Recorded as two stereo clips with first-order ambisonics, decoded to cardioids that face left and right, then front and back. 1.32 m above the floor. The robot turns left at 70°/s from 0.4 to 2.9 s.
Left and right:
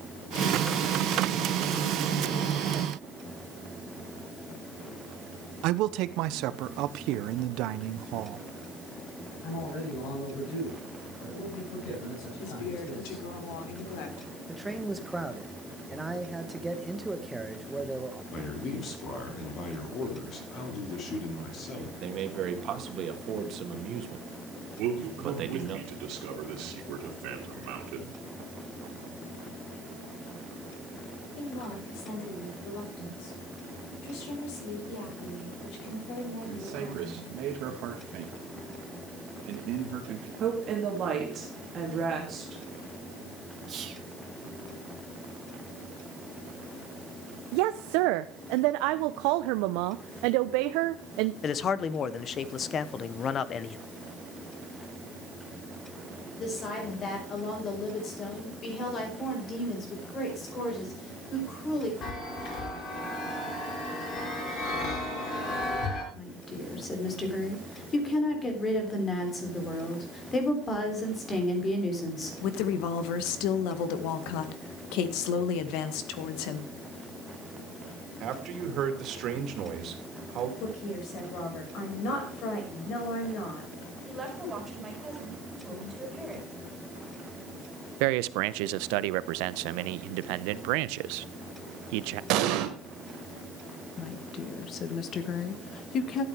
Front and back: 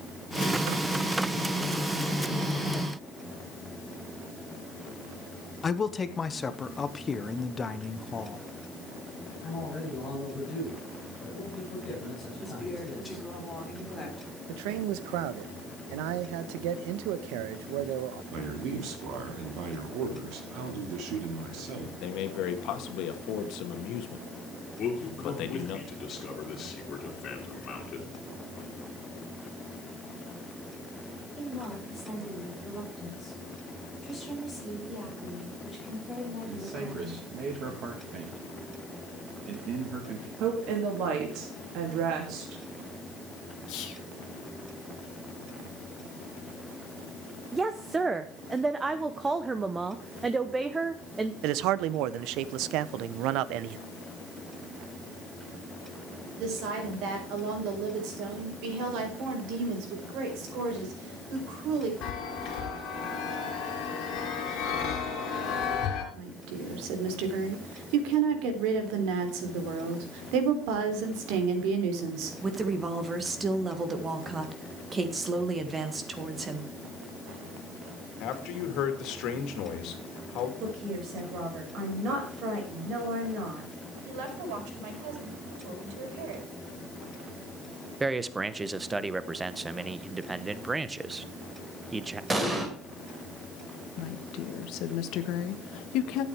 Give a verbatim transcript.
I will take my supper up here in the dining hall. I'm already long overdue. I won't be forgiven at such a time as this. The train was crowded, and I had to get into a carriage where there were... By your leave, Squire, and by your orders, I'll do the shooting myself. They may very possibly afford some amusement. Will you come but they with do me to discover the secret of Phantom Mountain? Ingmar assented with reluctance. Tristram received the accolade which conferred no... Cypress made her heart faint, and in her confusion... Hope in the light and rest. Yes, sir. And then I will call her, Mamma, and obey her, and... It is hardly more than a shapeless scaffolding run up anyhow. This side and that, along the livid stone, beheld I horned demons with great scourges, who cruelly... My dear, said Mister Gray, you cannot get rid of the gnats of the world. They will buzz and sting and be a nuisance. With the revolver still leveled at Walcott, Kate slowly advanced towards him. After you heard the strange noise, how... Look here, said Robert. I'm not frightened. No, I'm not. He left the watch with my cousin, who told me to repair it. Various branches of study represent so many independent branches. Each... My dear, said Mister Gray, you can't...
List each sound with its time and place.
5.6 s a man speaking: 70° right, 0.8 m
9.4 s a man speaking: 55° left, 7 m
12.4 s a woman speaking: 90° left, 3.5 m
14.5 s a man speaking: 175° right, 1.1 m
18.3 s a man speaking: 145° left, 3 m
22.0 s a man speaking: 35° right, 1.7 m
24.8 s a man speaking: 60° right, 3 m
31.4 s a woman speaking: 90° left, 7.5 m
36.5 s a man speaking: 130° right, 2 m
40.4 s a woman speaking: 150° right, 3 m
43.7 s whispering: 25° right, 2.0 m
47.5 s a woman speaking: 105° right, 0.7 m
51.4 s a man speaking: 150° left, 0.8 m
56.4 s a woman speaking: 150° left, 5 m
62.0 s a chime: 40° left, 4 m
66.1 s a woman speaking: 160° left, 3 m
72.4 s a woman speaking: 110° left, 1.7 m
78.2 s a man speaking: 40° right, 2.5 m
80.6 s a woman speaking: 130° left, 6 m
84.1 s a woman speaking: 175° right, 6 m
88.0 s a man speaking: 100° right, 0.7 m
92.3 s an explosion: 100° right, 1.9 m
94.0 s a woman speaking: 35° left, 1.4 m